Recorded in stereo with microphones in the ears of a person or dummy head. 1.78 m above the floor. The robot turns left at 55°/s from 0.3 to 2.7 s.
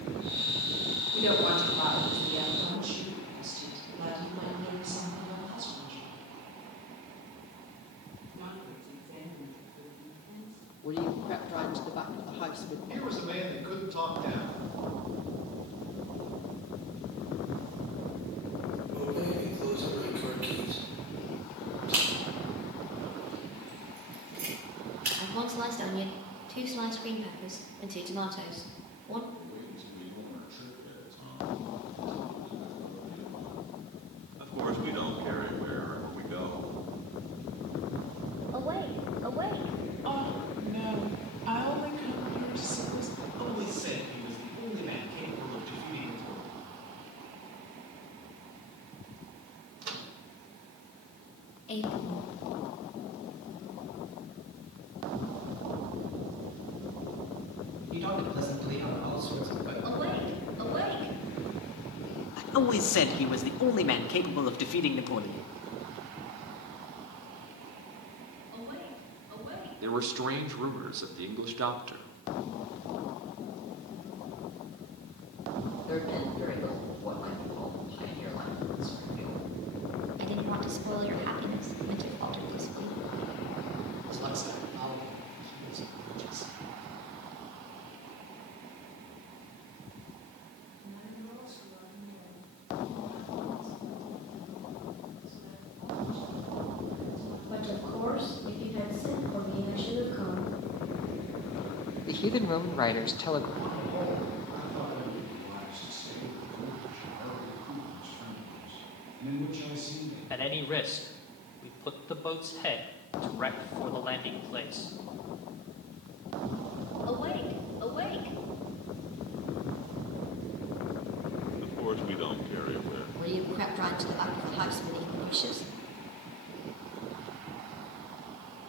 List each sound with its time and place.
1.1 s a woman speaking: 50° right, 5.5 m; by 2.5 s 125° right, 5.5 m
2.6 s a woman speaking: 70° right (ahead or behind), 2.5 m
8.4 s a woman speaking: 80° right, 4.5 m
10.8 s a woman speaking: 35° left (ahead or behind), 0.6 m
12.9 s a man speaking: 35° right (ahead or behind), 4.5 m
18.9 s keys jangling: 45° right (ahead or behind), 4 m
25.2 s a woman speaking: 40° right (ahead or behind), 2.5 m
29.3 s a man speaking: 80° right, 4.5 m
34.4 s a man speaking: 65° right (ahead or behind), 2 m
38.5 s a woman speaking: 15° right (ahead or behind), 0.5 m
40.0 s a woman speaking: 35° right (ahead or behind), 1.9 m
43.2 s a man speaking: 65° right (ahead or behind), 5.5 m
49.8 s a microwave: 50° right (ahead or behind), 1.0 m
51.7 s a woman speaking: 30° left (ahead or behind), 2 m
57.9 s a man speaking: 75° right (ahead or behind), 4.5 m
59.8 s a woman speaking: 75° right (ahead or behind), 5 m
62.4 s a man speaking: 70° left (ahead or behind), 0.9 m
68.5 s a woman speaking: 85° right, 4.5 m
69.8 s a man speaking: 70° right (ahead or behind), 1.2 m
75.9 s a man speaking: 5° right (ahead or behind), 5 m
80.2 s a woman speaking: 55° right (ahead or behind), 1.8 m
84.1 s a man speaking: 85° right, 2.5 m
90.8 s a woman speaking: 60° right (ahead or behind), 6.5 m
97.5 s a woman speaking: 20° right (ahead or behind), 6.5 m
102.1 s a man speaking: 25° left (ahead or behind), 0.7 m
103.6 s a man speaking: 75° right (ahead or behind), 3 m
110.3 s a man speaking: 15° left (ahead or behind), 1.0 m
117.1 s a woman speaking: 35° left (ahead or behind), 2 m
121.6 s a man speaking: 35° left (ahead or behind), 0.6 m
123.2 s a woman speaking: 50° right (ahead or behind), 1.7 m